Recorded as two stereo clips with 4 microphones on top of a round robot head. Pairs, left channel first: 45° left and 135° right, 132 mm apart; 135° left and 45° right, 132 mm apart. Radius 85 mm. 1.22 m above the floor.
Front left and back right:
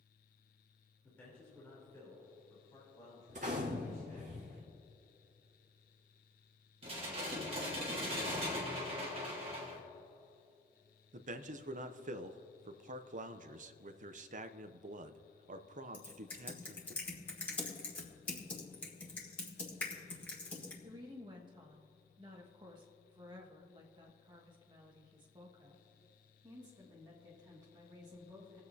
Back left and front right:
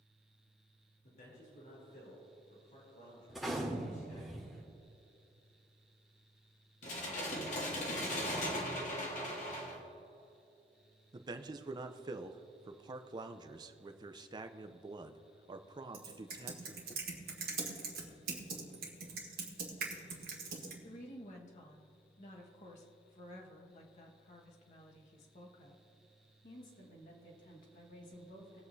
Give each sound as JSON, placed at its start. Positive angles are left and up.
{"t": 1.0, "sound": "a man speaking", "azimuth_deg": 125, "distance_m": 3.0}
{"t": 3.3, "sound": "a gunshot", "azimuth_deg": -135, "distance_m": 1.0}
{"t": 6.8, "sound": "dishes clattering", "azimuth_deg": 175, "distance_m": 1.5}
{"t": 11.1, "sound": "a man speaking", "azimuth_deg": -105, "distance_m": 0.6}
{"t": 15.9, "sound": "typing on a keyboard", "azimuth_deg": -30, "distance_m": 1.8}
{"t": 20.8, "sound": "a woman speaking", "azimuth_deg": 170, "distance_m": 1.5}
{"t": 26.4, "sound": "a woman speaking", "azimuth_deg": 160, "distance_m": 2.0}